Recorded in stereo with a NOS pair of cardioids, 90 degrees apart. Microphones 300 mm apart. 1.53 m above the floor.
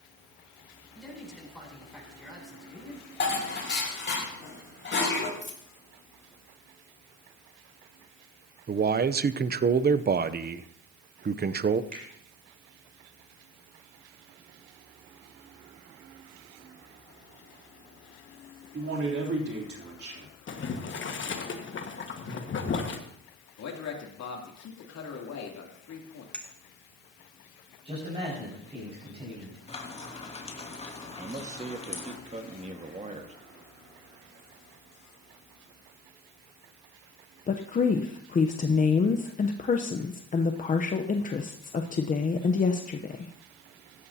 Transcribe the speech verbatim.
You don't need to imply the fact of your answer, do you? The wise who control their body, who control... You wanted every day to achieve. Boyd directed Bob to keep the cutter away about three points. Just imagine if Phoenix continued. I must see if they keep cutting any of the wires. But grief cleaves to names and persons and the partial interests of today and yesterday.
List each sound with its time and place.
0.9 s a man speaking: straight ahead, 7.5 m
3.2 s dishes clattering: 40° left, 6 m
5.4 s a dropped coin: 25° left, 3 m
8.7 s a man speaking: 35° right, 0.6 m
11.9 s a finger snap: 30° right, 5 m
18.7 s a man speaking: 50° right, 3.5 m
20.5 s boiling: 40° left, 1.6 m
23.6 s a man speaking: 60° left, 3 m
26.3 s a clink: 5° left, 2 m
27.9 s a man speaking: 20° right, 5.5 m
29.7 s frying: 20° left, 2.5 m
31.2 s a man speaking: 25° right, 1.6 m
37.5 s a woman speaking: 30° left, 0.8 m